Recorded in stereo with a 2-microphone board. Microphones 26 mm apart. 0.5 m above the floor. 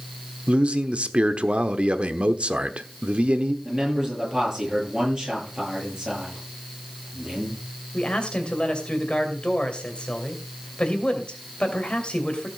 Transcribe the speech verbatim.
Losing the spirituality of a Mozart, the Viennese... The members of the posse heard one shot fired inside. And then... We asked him to let us through the garden door, said Sylvie. But he wouldn't. But perhaps he would for...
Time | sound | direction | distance
0.5 | a man speaking | 45° right (ahead or behind) | 1.1 m
3.6 | a man speaking | 20° right (ahead or behind) | 8.5 m
7.9 | a man speaking | 40° left (ahead or behind) | 2.5 m